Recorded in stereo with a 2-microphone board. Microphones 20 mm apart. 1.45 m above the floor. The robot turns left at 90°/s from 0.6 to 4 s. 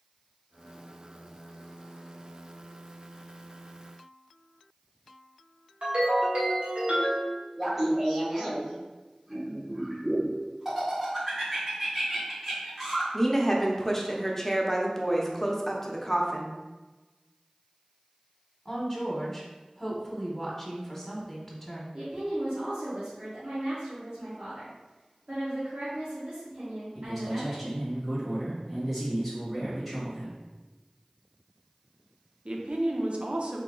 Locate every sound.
5.8 s a ringtone: 55° right (ahead or behind), 1.8 m
7.6 s laughter: 15° right (ahead or behind), 1.7 m
13.1 s a woman speaking: 15° left (ahead or behind), 0.8 m
18.6 s a woman speaking: 20° left (ahead or behind), 1.1 m
21.9 s a woman speaking: 65° right (ahead or behind), 1.6 m
26.9 s a man speaking: 10° right (ahead or behind), 1.9 m
32.5 s a woman speaking: 60° right (ahead or behind), 0.7 m